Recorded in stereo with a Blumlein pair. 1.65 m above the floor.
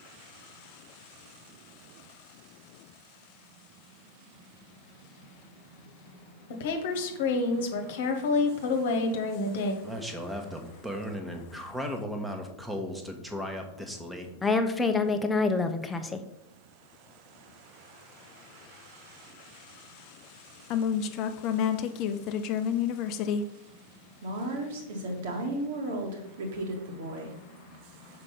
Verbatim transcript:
The paper screens were carefully put away during the day. I shall have to burn an incredible amount of coals to dry up this lake. I am afraid I make an idol of him, Cassie. A moonstruck romantic youth at a German university. Mars is a dying world, repeated the boy.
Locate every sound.
6.5 s a woman speaking: 55° left, 1.2 m
9.8 s a man speaking: 5° right, 1.3 m
14.4 s a woman speaking: 10° left, 0.9 m
20.7 s a woman speaking: 40° left, 0.6 m
24.2 s a woman speaking: 55° right, 2.0 m